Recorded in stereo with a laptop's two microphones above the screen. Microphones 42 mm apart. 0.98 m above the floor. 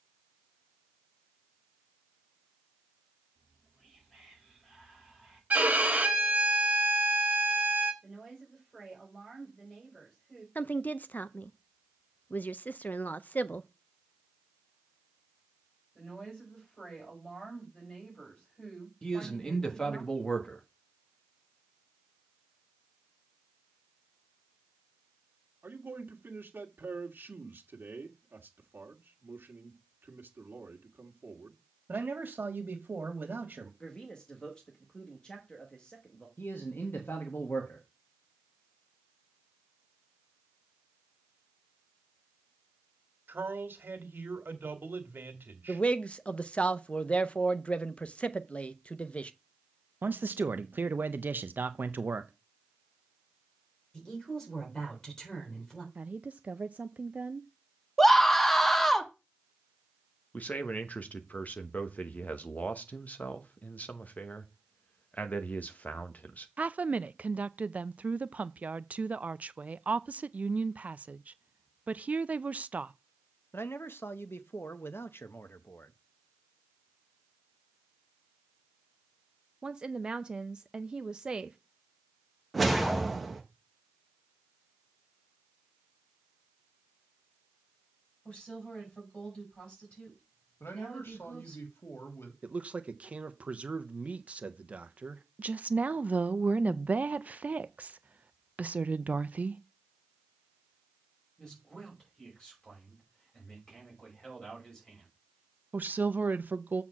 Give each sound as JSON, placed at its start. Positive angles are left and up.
{"t": 3.4, "sound": "whispering", "side_deg": 5, "distance_m": 5.0}
{"t": 5.5, "sound": "a violin", "side_deg": -40, "distance_m": 1.3}
{"t": 8.0, "sound": "a woman speaking", "side_deg": 10, "distance_m": 4.5}
{"t": 10.6, "sound": "a woman speaking", "side_deg": 45, "distance_m": 0.6}
{"t": 15.9, "sound": "a woman speaking", "side_deg": 20, "distance_m": 5.5}
{"t": 19.0, "sound": "a man speaking", "side_deg": 20, "distance_m": 1.4}
{"t": 25.6, "sound": "a man speaking", "side_deg": -60, "distance_m": 1.7}
{"t": 31.9, "sound": "a man speaking", "side_deg": -45, "distance_m": 1.7}
{"t": 33.8, "sound": "a man speaking", "side_deg": 20, "distance_m": 1.1}
{"t": 36.4, "sound": "a man speaking", "side_deg": 65, "distance_m": 1.5}
{"t": 43.3, "sound": "a man speaking", "side_deg": -60, "distance_m": 2.0}
{"t": 45.7, "sound": "a man speaking", "side_deg": 30, "distance_m": 0.8}
{"t": 50.0, "sound": "a man speaking", "side_deg": -50, "distance_m": 0.7}
{"t": 53.9, "sound": "a woman speaking", "side_deg": 15, "distance_m": 3.0}
{"t": 56.0, "sound": "a woman speaking", "side_deg": -35, "distance_m": 0.5}
{"t": 58.0, "sound": "a scream", "side_deg": 5, "distance_m": 1.2}
{"t": 60.3, "sound": "a man speaking", "side_deg": 40, "distance_m": 0.9}
{"t": 66.6, "sound": "a woman speaking", "side_deg": -35, "distance_m": 0.5}
{"t": 73.5, "sound": "a man speaking", "side_deg": 70, "distance_m": 0.8}
{"t": 79.6, "sound": "a woman speaking", "side_deg": -20, "distance_m": 0.5}
{"t": 82.5, "sound": "a whoosh", "side_deg": 0, "distance_m": 0.9}
{"t": 88.2, "sound": "a woman speaking", "side_deg": 25, "distance_m": 5.0}
{"t": 90.6, "sound": "a man speaking", "side_deg": 75, "distance_m": 2.0}
{"t": 92.4, "sound": "a man speaking", "side_deg": -30, "distance_m": 0.9}
{"t": 95.4, "sound": "a woman speaking", "side_deg": -35, "distance_m": 0.5}
{"t": 101.4, "sound": "a man speaking", "side_deg": 20, "distance_m": 5.5}
{"t": 105.7, "sound": "a woman speaking", "side_deg": -45, "distance_m": 0.8}